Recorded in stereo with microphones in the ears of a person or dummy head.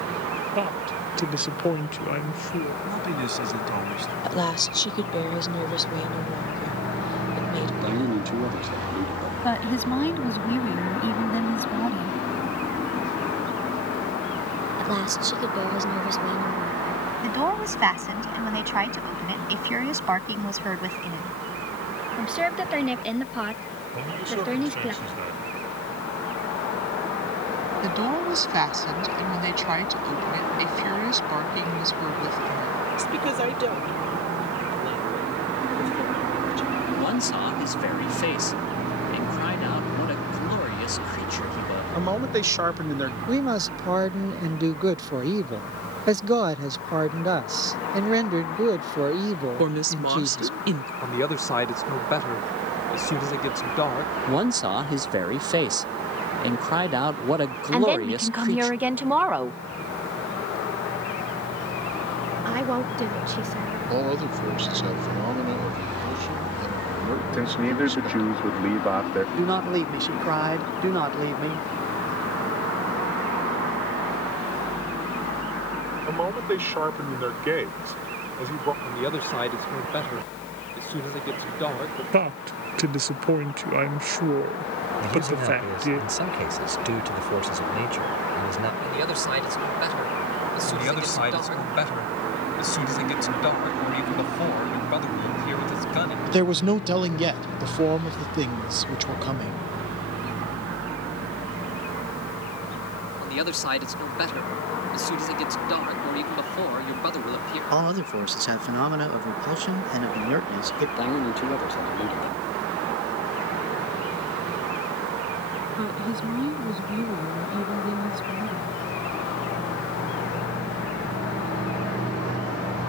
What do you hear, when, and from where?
0.6 s a woman speaking: 35° right (ahead or behind); by 2.8 s 70° left (ahead or behind)
2.9 s a man speaking: 65° right (ahead or behind)
4.2 s a woman speaking: 25° left (ahead or behind)
7.8 s a man speaking: 50° right (ahead or behind)
9.4 s a woman speaking: 15° left (ahead or behind)
14.8 s a woman speaking: 25° right (ahead or behind)
17.2 s a woman speaking: 15° right (ahead or behind)
22.2 s a woman speaking: 5° right (ahead or behind)
23.9 s a man speaking: 30° right (ahead or behind)
27.8 s a woman speaking: 20° right (ahead or behind)
33.0 s a woman speaking: 30° right (ahead or behind)
37.0 s a man speaking: 80° left
41.9 s a man speaking: 20° right (ahead or behind)
43.3 s a man speaking: 25° right (ahead or behind)
49.6 s a woman speaking: 70° right (ahead or behind)
51.0 s a man speaking: 15° left (ahead or behind)
54.3 s a man speaking: 15° right (ahead or behind)
57.7 s a woman speaking: 5° right (ahead or behind)
62.5 s a woman speaking: 20° right (ahead or behind)
63.9 s a man speaking: 35° right (ahead or behind)
67.3 s a man speaking: 10° right (ahead or behind)
69.3 s a man speaking: 20° right (ahead or behind)
76.0 s a man speaking: 10° right (ahead or behind)
78.8 s a man speaking: 15° left (ahead or behind)
82.1 s a woman speaking: 45° right (ahead or behind)
85.0 s a man speaking: 50° right (ahead or behind)
88.8 s a man speaking: 80° right
90.7 s a man speaking: 50° left (ahead or behind)
96.3 s a man speaking: 30° right (ahead or behind)
103.2 s a man speaking: 90° left
107.7 s a man speaking: 80° right
111.0 s a man speaking: 35° left (ahead or behind)
115.8 s a woman speaking: 20° right (ahead or behind)